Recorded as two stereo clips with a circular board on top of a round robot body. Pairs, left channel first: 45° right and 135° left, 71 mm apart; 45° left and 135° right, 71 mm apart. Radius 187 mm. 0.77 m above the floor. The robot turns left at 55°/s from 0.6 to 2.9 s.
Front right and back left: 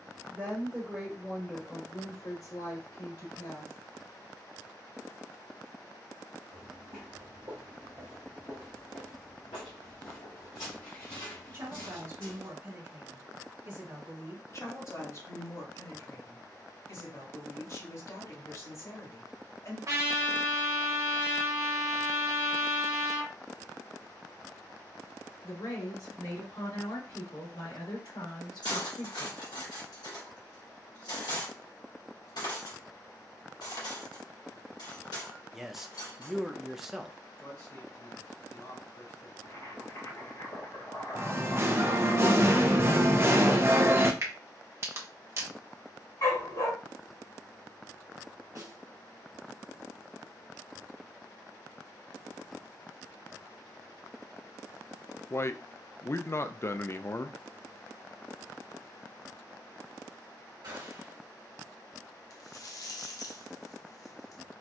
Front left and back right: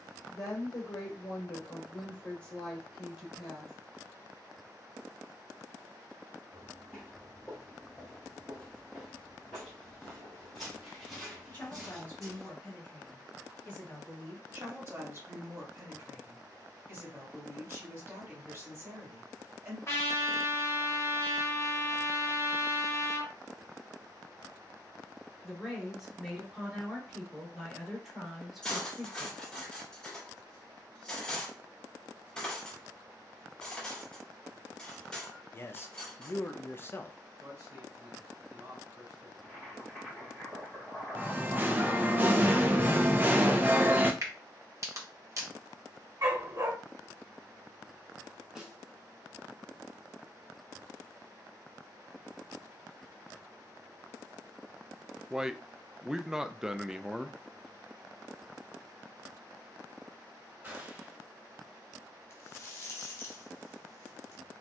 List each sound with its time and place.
0.3 s a woman speaking: 75° left, 2.5 m; by 3.7 s 55° right, 2.5 m
6.5 s footsteps: 135° left, 1.1 m; by 12.5 s 45° right, 2.5 m
11.5 s a woman speaking: 110° left, 1.6 m
14.5 s a woman speaking: 80° right, 2.5 m
19.9 s a trumpet: 95° left, 1.2 m
25.4 s a woman speaking: 50° right, 2 m
28.6 s cutlery clinking: 35° right, 2 m
35.5 s a man speaking: 55° left, 0.7 m
37.4 s a man speaking: 80° right, 2.5 m
39.4 s boiling: 50° right, 2 m
41.1 s singing: 170° left, 0.8 m
44.2 s a crack: 175° right, 1.2 m
46.2 s a dog barking: 80° right, 2.5 m
48.5 s a snare drum: 150° left, 1.6 m
55.3 s a man speaking: 55° right, 0.5 m
60.6 s a gunshot: 160° left, 1.6 m
62.3 s a rattle: 10° right, 0.6 m